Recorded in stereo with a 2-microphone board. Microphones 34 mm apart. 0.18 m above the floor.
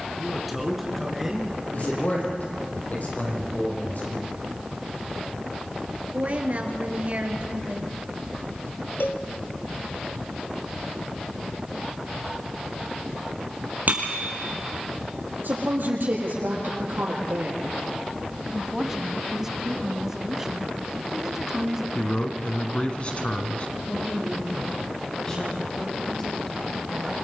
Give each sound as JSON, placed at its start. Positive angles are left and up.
{"t": 0.2, "sound": "a man speaking", "side_deg": 0, "distance_m": 2.5}
{"t": 1.7, "sound": "a man speaking", "side_deg": 55, "distance_m": 6.5}
{"t": 6.1, "sound": "a woman speaking", "side_deg": -45, "distance_m": 3.0}
{"t": 9.0, "sound": "a cowbell", "side_deg": 80, "distance_m": 1.4}
{"t": 13.9, "sound": "a bicycle bell", "side_deg": -55, "distance_m": 4.0}
{"t": 15.4, "sound": "a woman speaking", "side_deg": -70, "distance_m": 6.5}
{"t": 18.5, "sound": "a woman speaking", "side_deg": -15, "distance_m": 1.3}
{"t": 21.9, "sound": "a man speaking", "side_deg": 35, "distance_m": 1.6}
{"t": 23.9, "sound": "a woman speaking", "side_deg": 20, "distance_m": 7.5}